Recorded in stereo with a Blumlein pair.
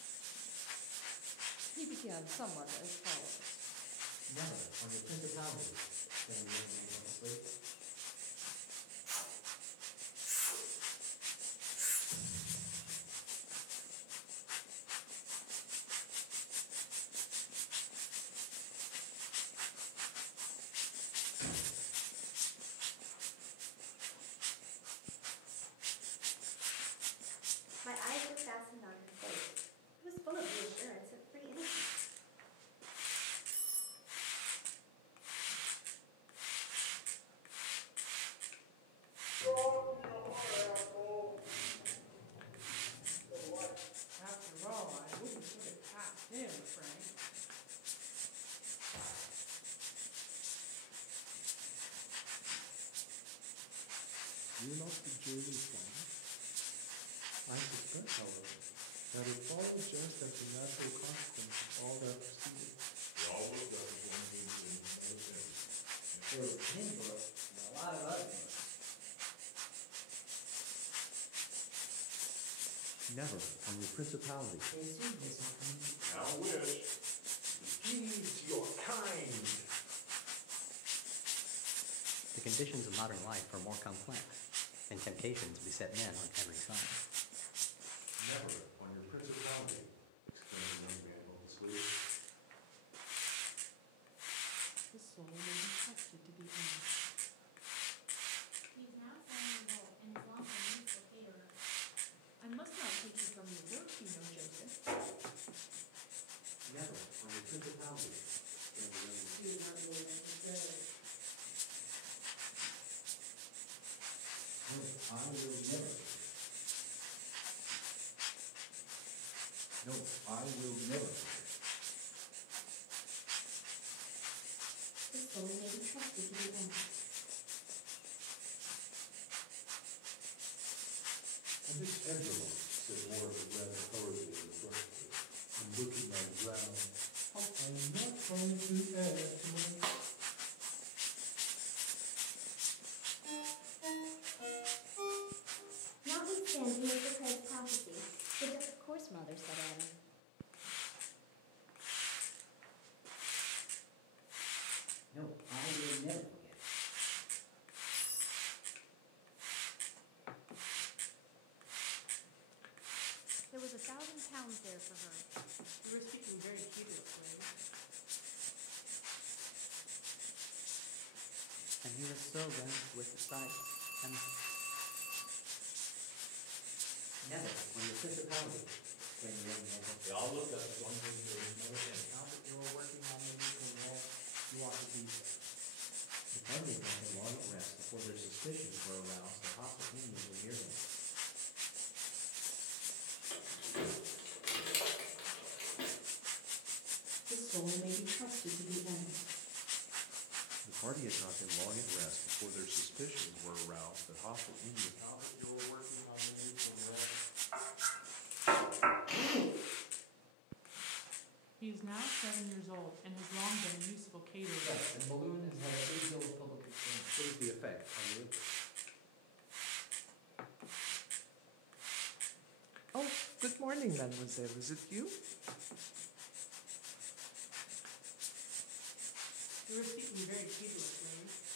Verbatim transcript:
He began somewhat as follows. Never, on your principality, then the young man went to sleep. My eyes were fastened on his face. It was full of reassurance and free innocence. After all, I wouldn't put it past him, Frank. You not the jailer's son? I suspect, however, that it follows just as a natural consequence of all that preceded. The always does one thing in no sense. And for a him book, and a lot of other books. Never on your principality. Now wish. Ease your kind. The conditions of modern life are more complex, and temptations beset men on every side. Never on your principality, exclaimed the young man over sleep. The soul may be trusted to be honest. He is now sound and whole, and is long a useful caterer. I must not take you from your work, you know, Joseph. Never on your principality, exclaimed the young man. You do not know what you deserve. No, I will never. No, I will never forget. The soul may be trusted to be honest. And Miss Angela said more of the grand authority in the breakfast, and looking at the ground, I'm not trying to add to my... Notwithstanding Mister Craig's prophecy, the of course, Mother, said Adam. No, I will never forget. There was a thousand pounds there for her. You were speaking very cutely. And he was so rapt with the sight and never on your principality. When the young man, they all looked up as one thing to another. Now that you are working on the nuclear wall, you ought to be there. The Thunder men had long at rest before their suspicions were aroused and hostile enemies were near them. The soul may be trusted to be honest. The party had not been long at rest before their suspicions were aroused that hostile Indians. Now that you were working on the nuclear wall. He is now seven years old and has long been a useful caterer. Yes, and Balloon has had a great deal of public experience. What is the effect on you? Oh, good morning, mademoiselle. Is it you? You were speaking very heedlessly.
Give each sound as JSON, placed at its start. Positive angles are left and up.
{"t": 1.8, "sound": "a woman speaking", "azimuth_deg": 20, "distance_m": 1.0}
{"t": 4.3, "sound": "a man speaking", "azimuth_deg": 50, "distance_m": 1.9}
{"t": 9.1, "sound": "a whoosh", "azimuth_deg": 0, "distance_m": 1.2}
{"t": 12.1, "sound": "a thud", "azimuth_deg": -60, "distance_m": 4.0}
{"t": 21.4, "sound": "a door slam", "azimuth_deg": 70, "distance_m": 2.0}
{"t": 27.8, "sound": "a woman speaking", "azimuth_deg": -15, "distance_m": 3.0}
{"t": 33.5, "sound": "a doorbell", "azimuth_deg": -70, "distance_m": 1.2}
{"t": 39.4, "sound": "a shout", "azimuth_deg": 50, "distance_m": 1.3}
{"t": 44.2, "sound": "a woman speaking", "azimuth_deg": 5, "distance_m": 2.0}
{"t": 48.9, "sound": "a gunshot", "azimuth_deg": -40, "distance_m": 3.0}
{"t": 54.6, "sound": "a man speaking", "azimuth_deg": 5, "distance_m": 0.7}
{"t": 57.5, "sound": "a man speaking", "azimuth_deg": -65, "distance_m": 0.6}
{"t": 63.2, "sound": "a man speaking", "azimuth_deg": 60, "distance_m": 0.9}
{"t": 66.3, "sound": "a man speaking", "azimuth_deg": 35, "distance_m": 1.8}
{"t": 73.1, "sound": "a man speaking", "azimuth_deg": 15, "distance_m": 0.6}
{"t": 74.7, "sound": "a man speaking", "azimuth_deg": -60, "distance_m": 1.4}
{"t": 76.0, "sound": "a man speaking", "azimuth_deg": 0, "distance_m": 3.0}
{"t": 77.8, "sound": "a man speaking", "azimuth_deg": 10, "distance_m": 4.0}
{"t": 82.4, "sound": "a man speaking", "azimuth_deg": 40, "distance_m": 0.5}
{"t": 88.2, "sound": "a man speaking", "azimuth_deg": 70, "distance_m": 1.2}
{"t": 94.9, "sound": "a woman speaking", "azimuth_deg": -25, "distance_m": 1.0}
{"t": 98.8, "sound": "a woman speaking", "azimuth_deg": -65, "distance_m": 1.4}
{"t": 102.4, "sound": "a woman speaking", "azimuth_deg": 5, "distance_m": 1.7}
{"t": 104.9, "sound": "hammering", "azimuth_deg": -35, "distance_m": 3.5}
{"t": 106.6, "sound": "a man speaking", "azimuth_deg": -70, "distance_m": 3.0}
{"t": 109.4, "sound": "a woman speaking", "azimuth_deg": -70, "distance_m": 1.6}
{"t": 114.7, "sound": "a man speaking", "azimuth_deg": -65, "distance_m": 1.8}
{"t": 119.8, "sound": "a man speaking", "azimuth_deg": -30, "distance_m": 1.4}
{"t": 125.1, "sound": "a woman speaking", "azimuth_deg": -5, "distance_m": 3.0}
{"t": 131.7, "sound": "a man speaking", "azimuth_deg": 15, "distance_m": 3.0}
{"t": 137.6, "sound": "a man speaking", "azimuth_deg": -60, "distance_m": 2.0}
{"t": 139.8, "sound": "a snare drum", "azimuth_deg": -35, "distance_m": 0.8}
{"t": 143.2, "sound": "a ringtone", "azimuth_deg": -40, "distance_m": 2.5}
{"t": 146.1, "sound": "a woman speaking", "azimuth_deg": 5, "distance_m": 3.0}
{"t": 148.7, "sound": "a woman speaking", "azimuth_deg": 35, "distance_m": 0.9}
{"t": 155.1, "sound": "a man speaking", "azimuth_deg": 30, "distance_m": 1.3}
{"t": 157.9, "sound": "a doorbell", "azimuth_deg": 70, "distance_m": 2.0}
{"t": 163.5, "sound": "a woman speaking", "azimuth_deg": 20, "distance_m": 0.6}
{"t": 165.8, "sound": "a woman speaking", "azimuth_deg": 70, "distance_m": 0.5}
{"t": 171.8, "sound": "a man speaking", "azimuth_deg": 25, "distance_m": 0.7}
{"t": 173.3, "sound": "a phone ringing", "azimuth_deg": 20, "distance_m": 1.4}
{"t": 177.2, "sound": "a man speaking", "azimuth_deg": -5, "distance_m": 3.0}
{"t": 180.0, "sound": "a man speaking", "azimuth_deg": -5, "distance_m": 3.0}
{"t": 182.1, "sound": "a man speaking", "azimuth_deg": -60, "distance_m": 1.1}
{"t": 186.3, "sound": "a man speaking", "azimuth_deg": 35, "distance_m": 1.1}
{"t": 193.3, "sound": "keys jangling", "azimuth_deg": 40, "distance_m": 2.0}
{"t": 197.3, "sound": "a woman speaking", "azimuth_deg": -5, "distance_m": 3.0}
{"t": 200.6, "sound": "a man speaking", "azimuth_deg": -35, "distance_m": 0.8}
{"t": 205.0, "sound": "a man speaking", "azimuth_deg": 65, "distance_m": 1.0}
{"t": 207.5, "sound": "hammering", "azimuth_deg": -40, "distance_m": 1.7}
{"t": 209.1, "sound": "a drill", "azimuth_deg": 20, "distance_m": 2.5}
{"t": 211.6, "sound": "a woman speaking", "azimuth_deg": -5, "distance_m": 0.9}
{"t": 214.6, "sound": "a man speaking", "azimuth_deg": 25, "distance_m": 3.0}
{"t": 217.2, "sound": "a man speaking", "azimuth_deg": 15, "distance_m": 1.2}
{"t": 222.9, "sound": "a woman speaking", "azimuth_deg": -35, "distance_m": 0.5}
{"t": 229.7, "sound": "a woman speaking", "azimuth_deg": 55, "distance_m": 1.5}